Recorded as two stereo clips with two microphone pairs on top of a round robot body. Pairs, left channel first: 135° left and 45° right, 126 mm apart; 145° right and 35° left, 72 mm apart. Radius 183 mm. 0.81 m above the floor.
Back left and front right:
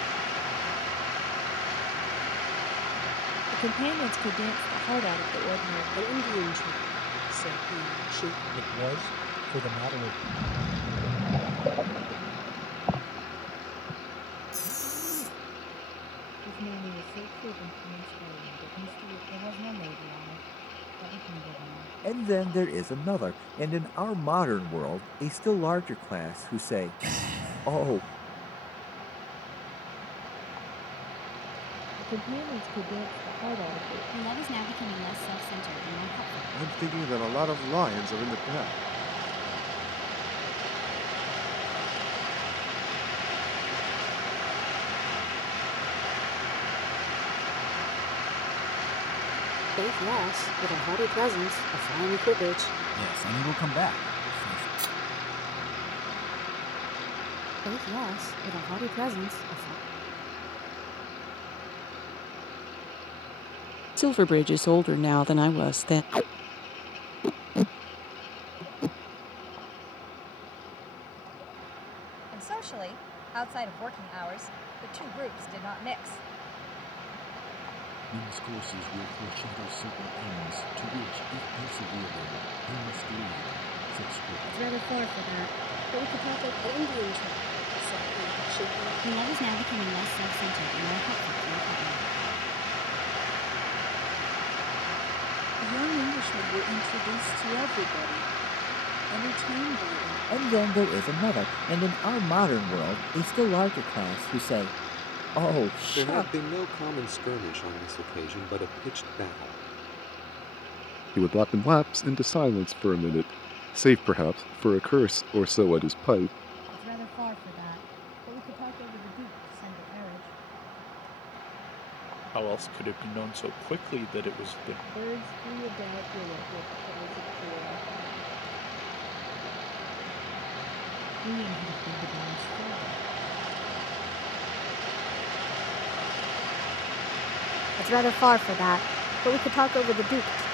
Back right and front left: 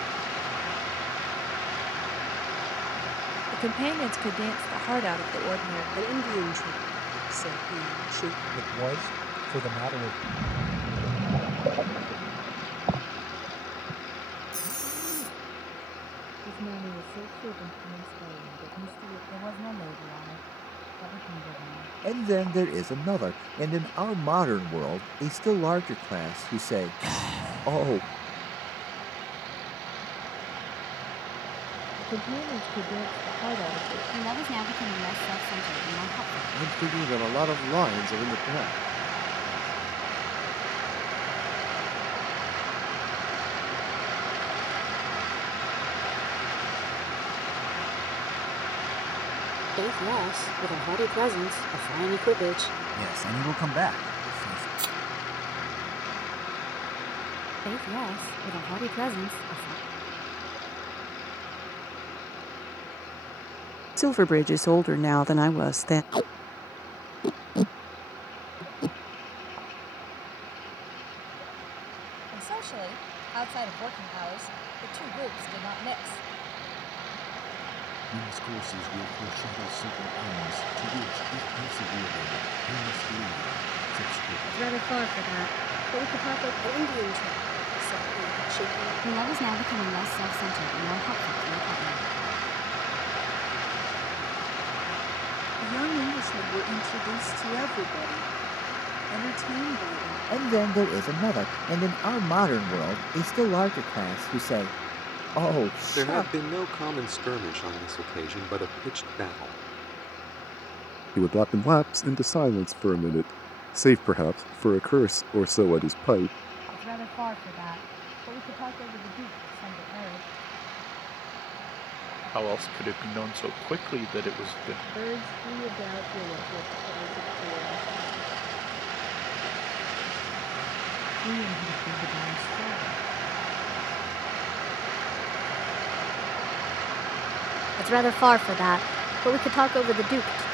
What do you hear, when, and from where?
3.5 s a woman speaking: 120° left
5.9 s a woman speaking: 80° left
8.6 s a man speaking: 20° right
10.2 s a splash: 35° left
14.5 s a zipper: 165° right
16.4 s a woman speaking: 100° left
19.3 s a woman speaking: 80° right
22.0 s a man speaking: 70° left
27.0 s an explosion: 50° right
32.0 s a woman speaking: 75° right
34.1 s a woman speaking: 110° left
36.5 s a man speaking: 25° left
49.8 s a woman speaking: 20° left
53.0 s a man speaking: 85° left
54.8 s a thud: 15° left
57.6 s a woman speaking: 90° right
64.0 s a woman speaking: 170° left
66.1 s tape being pulled: 145° right
72.3 s a woman speaking: 40° left
78.1 s a man speaking: 5° left
84.5 s a woman speaking: 65° right
86.6 s a woman speaking: 10° left
89.0 s a woman speaking: 10° right
95.6 s a woman speaking: 95° right
100.3 s a man speaking: straight behind
105.9 s a man speaking: 115° left
111.2 s a man speaking: 155° right
116.7 s a woman speaking: 35° right
122.3 s a man speaking: 110° left
124.9 s a woman speaking: 10° right
131.2 s a woman speaking: 20° right
137.8 s a woman speaking: 100° left